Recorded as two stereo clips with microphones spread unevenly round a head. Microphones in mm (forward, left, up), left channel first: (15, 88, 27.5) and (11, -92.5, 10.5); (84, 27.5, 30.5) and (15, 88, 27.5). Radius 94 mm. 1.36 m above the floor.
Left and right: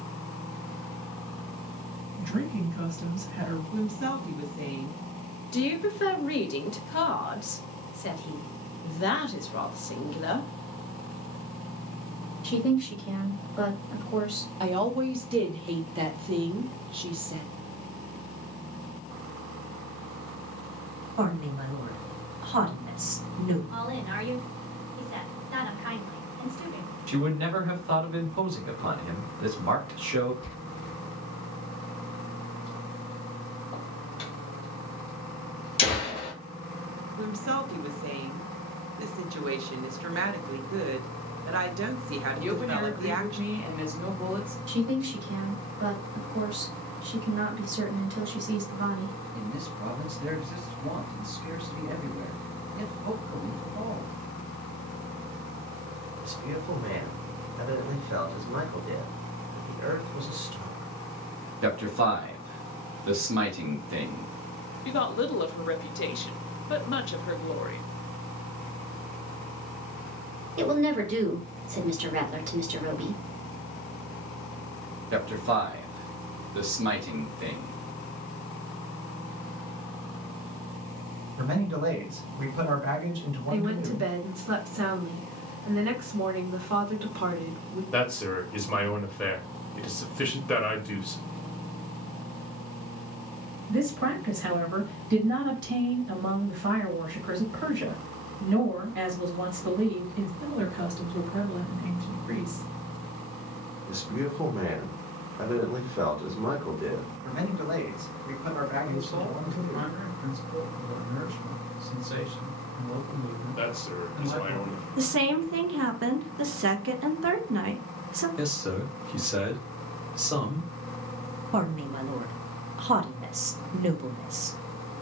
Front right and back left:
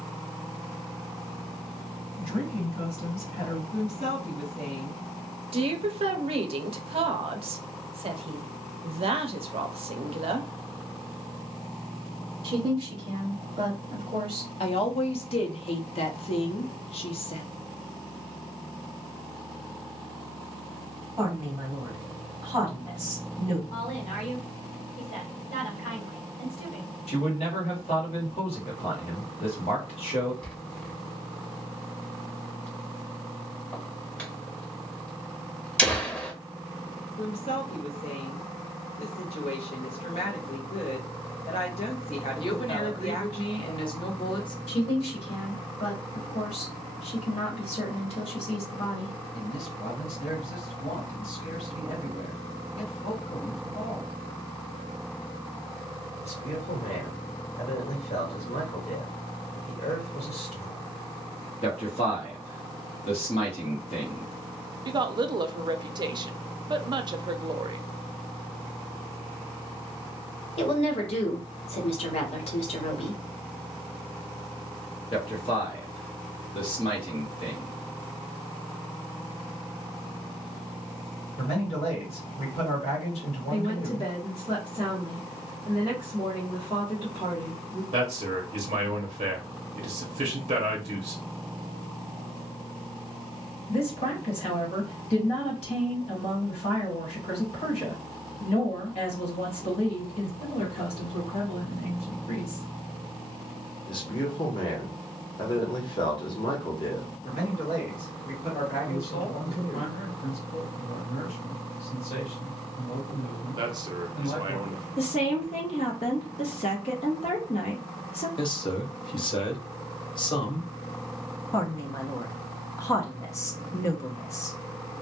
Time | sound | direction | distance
2.2 | a woman speaking | 65° right | 1.5 m
3.7 | a woman speaking | 60° right | 1.5 m
5.5 | a woman speaking | 125° left | 0.6 m
12.4 | a woman speaking | 175° right | 0.6 m
14.6 | a woman speaking | 30° right | 0.6 m
21.2 | a woman speaking | 135° right | 1.0 m
23.7 | a woman speaking | 65° right | 1.3 m
27.1 | a man speaking | 85° right | 1.0 m
30.4 | a door slam | 35° left | 0.7 m
37.2 | a woman speaking | 80° right | 0.5 m
42.4 | a woman speaking | 10° right | 0.8 m
44.7 | a woman speaking | 70° right | 1.3 m
49.3 | a man speaking | 70° right | 1.4 m
56.2 | a man speaking | 65° right | 1.2 m
61.6 | a man speaking | 80° right | 0.9 m
64.8 | a woman speaking | 105° left | 0.5 m
70.6 | a woman speaking | 40° right | 0.9 m
75.1 | a man speaking | 80° right | 1.1 m
81.4 | a man speaking | 65° right | 1.3 m
83.5 | a woman speaking | 105° right | 0.8 m
87.9 | a man speaking | 170° left | 0.5 m
93.7 | a woman speaking | 65° right | 1.4 m
100.4 | a woman speaking | 70° right | 1.4 m
103.9 | a man speaking | 20° right | 0.9 m
107.2 | a man speaking | 95° right | 1.0 m
108.8 | a man speaking | 60° right | 1.2 m
113.6 | a man speaking | 145° left | 0.6 m
115.0 | a woman speaking | 80° right | 0.5 m
118.4 | a man speaking | 10° right | 1.0 m
121.5 | a woman speaking | 85° right | 0.5 m